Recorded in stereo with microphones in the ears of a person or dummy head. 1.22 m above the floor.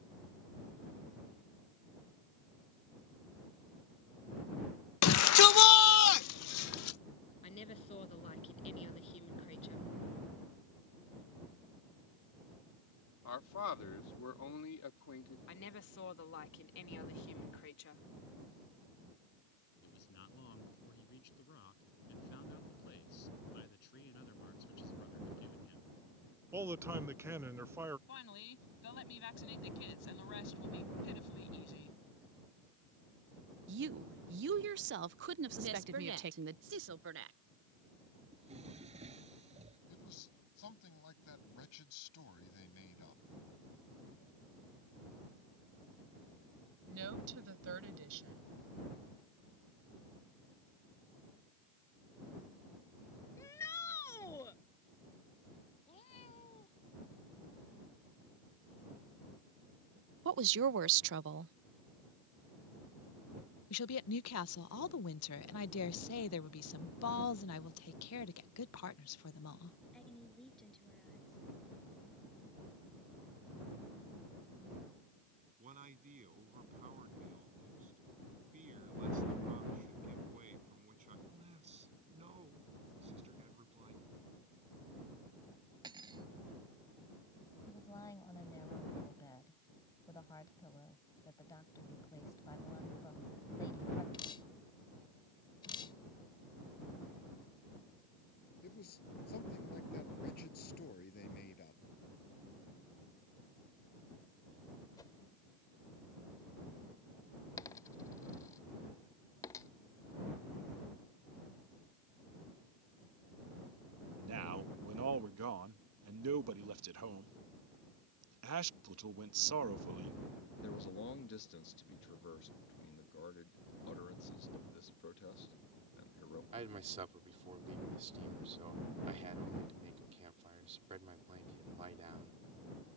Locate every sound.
5.0 s a shout: 75° left (ahead or behind); by 7.0 s 85° left
7.4 s a woman speaking: 35° left (ahead or behind)
13.2 s a man speaking: 80° left
15.5 s a woman speaking: 55° left (ahead or behind)
19.8 s a man speaking: 60° left (ahead or behind)
26.5 s a man speaking: 15° right (ahead or behind)
28.1 s a woman speaking: 65° left (ahead or behind)
33.7 s a woman speaking: 55° right (ahead or behind)
35.6 s a woman speaking: 60° right (ahead or behind)
38.3 s a drawer: 35° right (ahead or behind)
39.9 s a man speaking: 85° left
46.9 s a woman speaking: 70° right (ahead or behind)
53.4 s a shout: 15° left (ahead or behind)
55.9 s a cat meowing: 35° left (ahead or behind)
60.2 s a woman speaking: 60° right (ahead or behind)
63.7 s a woman speaking: 75° left (ahead or behind)
69.9 s a woman speaking: 5° left (ahead or behind)
75.6 s a man speaking: 40° right (ahead or behind)
81.3 s a man speaking: 35° right (ahead or behind)
85.8 s cutlery clinking: 20° right (ahead or behind)
87.7 s a woman speaking: 20° left (ahead or behind)
94.1 s dripping: 25° left (ahead or behind)
98.6 s a man speaking: 50° left (ahead or behind)
105.0 s a whoosh: 20° left (ahead or behind)
107.6 s a dropped coin: 20° left (ahead or behind)
114.2 s a man speaking: 80° right
120.6 s a man speaking: 60° left (ahead or behind)
126.5 s a man speaking: 30° right (ahead or behind)